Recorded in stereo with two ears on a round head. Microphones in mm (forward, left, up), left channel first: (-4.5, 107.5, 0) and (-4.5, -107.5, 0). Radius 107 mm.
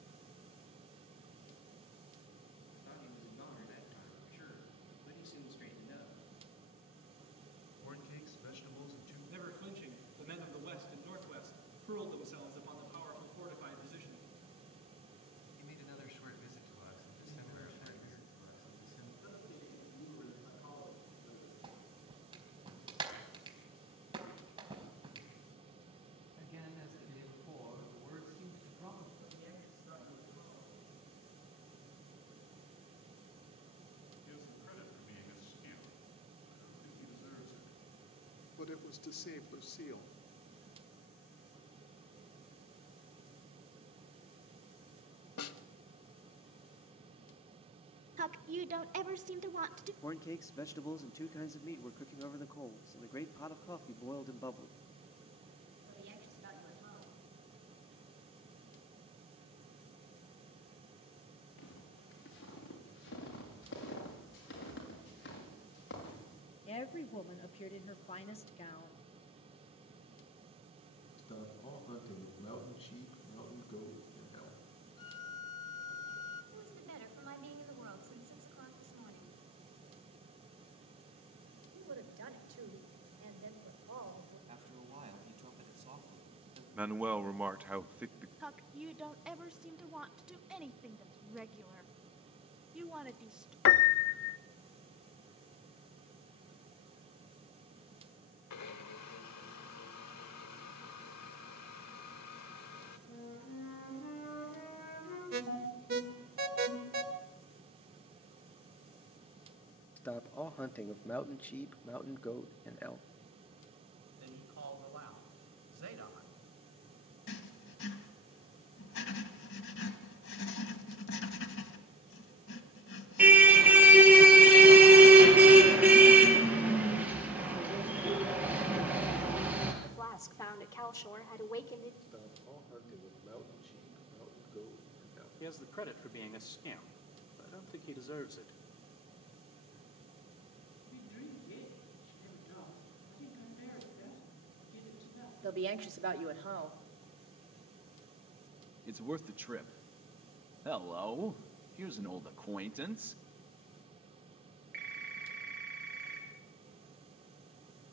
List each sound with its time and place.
2.7 s a man speaking: 50° left (ahead or behind), 5.5 m
7.8 s a man speaking: 80° left, 3 m
9.3 s a man speaking: 45° right (ahead or behind), 6 m
15.6 s a man speaking: 75° left (ahead or behind), 3.5 m
17.2 s a man speaking: 85° left, 6.5 m
19.2 s a man speaking: 65° left (ahead or behind), 7.5 m
21.6 s a clap: 20° right (ahead or behind), 4.5 m
26.4 s a man speaking: 10° right (ahead or behind), 5.5 m
29.2 s a woman speaking: 50° right (ahead or behind), 6.5 m
34.3 s a man speaking: 60° left (ahead or behind), 4.5 m
38.6 s a woman speaking: 45° left (ahead or behind), 1.3 m
45.4 s a snare drum: 70° left (ahead or behind), 1.1 m
48.2 s a woman speaking: 30° right (ahead or behind), 0.8 m
50.0 s a man speaking: 15° left (ahead or behind), 0.7 m
55.9 s a woman speaking: 45° right (ahead or behind), 6 m
61.6 s footsteps: 60° left (ahead or behind), 7.5 m; by 66.2 s 50° left (ahead or behind), 11 m
66.7 s a woman speaking: 25° left (ahead or behind), 1.0 m
71.2 s a man speaking: 25° left (ahead or behind), 4.5 m
75.0 s a violin: 15° left (ahead or behind), 0.8 m
76.5 s a woman speaking: 75° right (ahead or behind), 3.5 m
81.7 s a woman speaking: 70° right (ahead or behind), 3 m
84.5 s a man speaking: 30° right (ahead or behind), 4 m
86.8 s a man speaking: 5° right (ahead or behind), 0.6 m
88.4 s a woman speaking: 5° right (ahead or behind), 1.0 m
93.7 s a piano: 55° left (ahead or behind), 0.5 m
98.5 s a blender: 75° left (ahead or behind), 1.6 m
103.1 s a flute: 40° left (ahead or behind), 6 m
105.3 s an alarm: 40° right (ahead or behind), 1.8 m
110.0 s a man speaking: 5° left (ahead or behind), 0.7 m
114.2 s a man speaking: 75° right (ahead or behind), 4 m
117.3 s writing: 55° left (ahead or behind), 2 m
123.2 s a car horn: 5° right (ahead or behind), 5 m
129.8 s a woman speaking: 15° left (ahead or behind), 1.5 m
132.0 s a man speaking: centre (ahead or behind), 2.5 m
135.4 s a man speaking: 15° left (ahead or behind), 1.6 m
140.8 s a woman speaking: 65° left (ahead or behind), 9 m
145.4 s a woman speaking: 55° right (ahead or behind), 1.6 m
148.9 s a man speaking: 10° right (ahead or behind), 0.7 m
154.7 s a phone ringing: 40° right (ahead or behind), 6.5 m